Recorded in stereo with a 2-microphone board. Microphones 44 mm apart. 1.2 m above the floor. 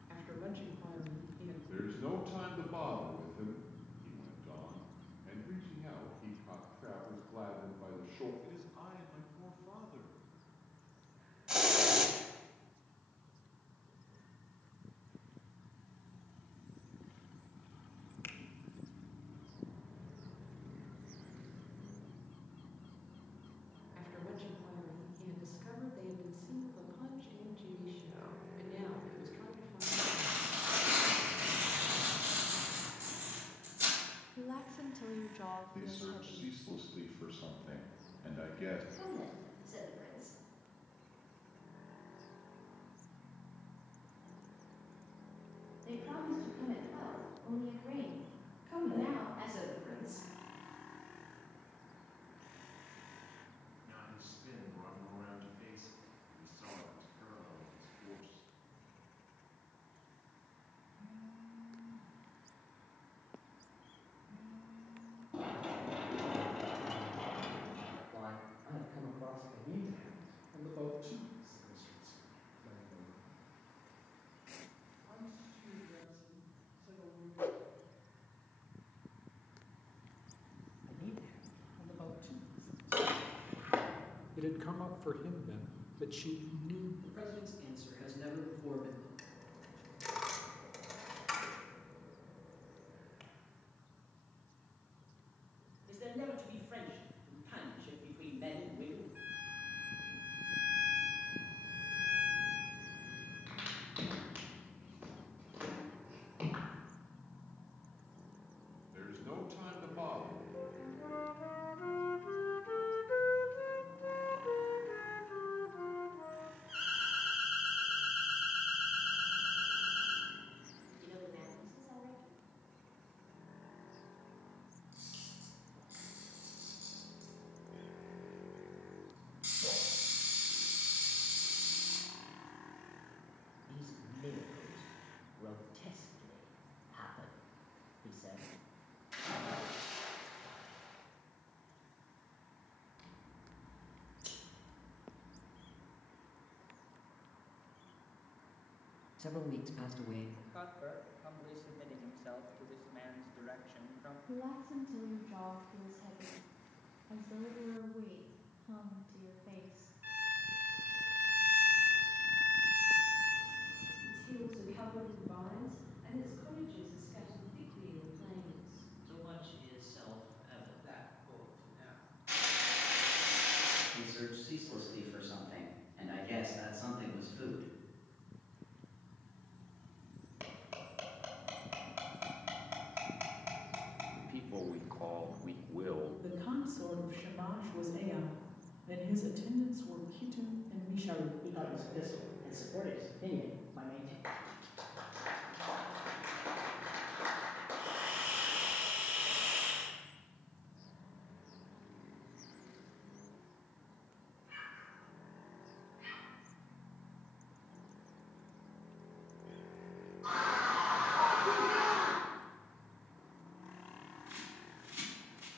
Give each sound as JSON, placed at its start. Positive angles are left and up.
{"t": 0.1, "sound": "a woman speaking", "side_deg": -70, "distance_m": 1.7}
{"t": 1.7, "sound": "a man speaking", "side_deg": -30, "distance_m": 0.9}
{"t": 8.4, "sound": "a man speaking", "side_deg": -5, "distance_m": 1.6}
{"t": 11.5, "sound": "a hiss", "side_deg": -20, "distance_m": 1.0}
{"t": 18.2, "sound": "a finger snap", "side_deg": 70, "distance_m": 0.5}
{"t": 23.9, "sound": "a woman speaking", "side_deg": -10, "distance_m": 2.5}
{"t": 29.8, "sound": "tearing paper", "side_deg": -85, "distance_m": 2.0}
{"t": 34.4, "sound": "a woman speaking", "side_deg": 25, "distance_m": 0.6}
{"t": 35.7, "sound": "a man speaking", "side_deg": 15, "distance_m": 0.8}
{"t": 38.9, "sound": "a woman speaking", "side_deg": -20, "distance_m": 3.5}
{"t": 45.9, "sound": "a woman speaking", "side_deg": -75, "distance_m": 2.5}
{"t": 48.7, "sound": "a woman speaking", "side_deg": -10, "distance_m": 2.0}
{"t": 53.9, "sound": "a man speaking", "side_deg": -65, "distance_m": 3.0}
{"t": 60.9, "sound": "a phone buzzing", "side_deg": -80, "distance_m": 3.0}
{"t": 65.3, "sound": "running footsteps", "side_deg": -35, "distance_m": 1.6}
{"t": 68.1, "sound": "a man speaking", "side_deg": -80, "distance_m": 1.7}
{"t": 69.5, "sound": "a man speaking", "side_deg": -70, "distance_m": 1.2}
{"t": 75.1, "sound": "a woman speaking", "side_deg": -75, "distance_m": 2.5}
{"t": 77.4, "sound": "a whoosh", "side_deg": 55, "distance_m": 0.5}
{"t": 80.9, "sound": "a man speaking", "side_deg": 55, "distance_m": 0.8}
{"t": 82.9, "sound": "dishes clattering", "side_deg": -55, "distance_m": 0.7}
{"t": 84.4, "sound": "a man speaking", "side_deg": 0, "distance_m": 0.8}
{"t": 87.0, "sound": "a man speaking", "side_deg": -15, "distance_m": 3.5}
{"t": 89.2, "sound": "a dropped coin", "side_deg": -5, "distance_m": 1.1}
{"t": 95.9, "sound": "a man speaking", "side_deg": -85, "distance_m": 3.0}
{"t": 99.2, "sound": "a violin", "side_deg": -60, "distance_m": 2.5}
{"t": 103.5, "sound": "a crack", "side_deg": -45, "distance_m": 2.5}
{"t": 108.9, "sound": "a man speaking", "side_deg": -70, "distance_m": 1.7}
{"t": 110.5, "sound": "a flute", "side_deg": 50, "distance_m": 0.6}
{"t": 116.7, "sound": "an alarm", "side_deg": -20, "distance_m": 2.0}
{"t": 121.0, "sound": "a woman speaking", "side_deg": -80, "distance_m": 1.7}
{"t": 124.9, "sound": "a camera shutter", "side_deg": -60, "distance_m": 3.0}
{"t": 133.7, "sound": "a man speaking", "side_deg": 15, "distance_m": 0.8}
{"t": 139.1, "sound": "a splash", "side_deg": -5, "distance_m": 1.4}
{"t": 143.0, "sound": "scissors", "side_deg": -30, "distance_m": 1.5}
{"t": 149.2, "sound": "a man speaking", "side_deg": 20, "distance_m": 0.9}
{"t": 150.5, "sound": "a man speaking", "side_deg": 5, "distance_m": 1.0}
{"t": 154.3, "sound": "a woman speaking", "side_deg": -55, "distance_m": 0.7}
{"t": 160.0, "sound": "a violin", "side_deg": -65, "distance_m": 3.0}
{"t": 164.1, "sound": "a woman speaking", "side_deg": -25, "distance_m": 2.5}
{"t": 169.1, "sound": "a man speaking", "side_deg": -40, "distance_m": 2.0}
{"t": 170.8, "sound": "a man speaking", "side_deg": -35, "distance_m": 2.0}
{"t": 172.3, "sound": "frying", "side_deg": -75, "distance_m": 1.8}
{"t": 173.9, "sound": "a man speaking", "side_deg": -75, "distance_m": 4.0}
{"t": 180.4, "sound": "cutlery clinking", "side_deg": -75, "distance_m": 1.4}
{"t": 184.2, "sound": "a man speaking", "side_deg": -60, "distance_m": 0.7}
{"t": 186.2, "sound": "a woman speaking", "side_deg": -85, "distance_m": 1.7}
{"t": 191.4, "sound": "a man speaking", "side_deg": -65, "distance_m": 2.0}
{"t": 194.2, "sound": "a clap", "side_deg": -65, "distance_m": 3.5}
{"t": 197.8, "sound": "a hiss", "side_deg": -55, "distance_m": 1.5}
{"t": 204.5, "sound": "an explosion", "side_deg": -90, "distance_m": 3.5}
{"t": 210.2, "sound": "a scream", "side_deg": -40, "distance_m": 1.3}
{"t": 214.3, "sound": "a bird", "side_deg": -75, "distance_m": 1.7}